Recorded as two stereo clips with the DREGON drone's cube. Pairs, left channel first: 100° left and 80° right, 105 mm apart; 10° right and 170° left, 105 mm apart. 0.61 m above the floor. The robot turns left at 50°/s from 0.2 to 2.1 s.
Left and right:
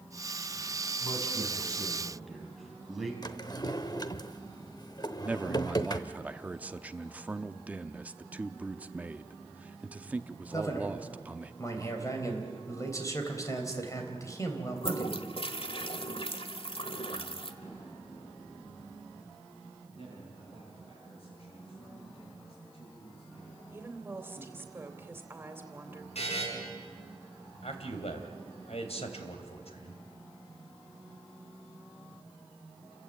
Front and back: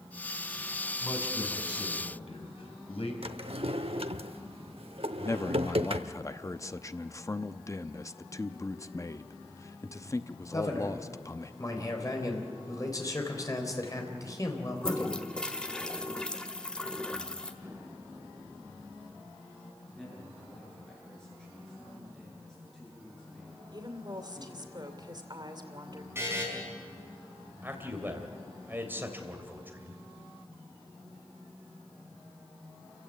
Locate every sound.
1.0 s a man speaking: 65° left, 4.5 m; by 3.1 s 10° left, 4.5 m
3.2 s a drawer: 150° left, 0.8 m
5.2 s a man speaking: 20° right, 0.7 m
10.5 s a man speaking: 45° left, 3.5 m
14.8 s a toilet flushing: 70° left, 1.3 m
17.6 s an explosion: 105° left, 4.5 m
19.9 s a man speaking: 75° left, 9 m
23.7 s a woman speaking: 145° right, 2.5 m
26.1 s a buzzer: 100° left, 5.5 m
27.6 s a man speaking: 100° left, 3 m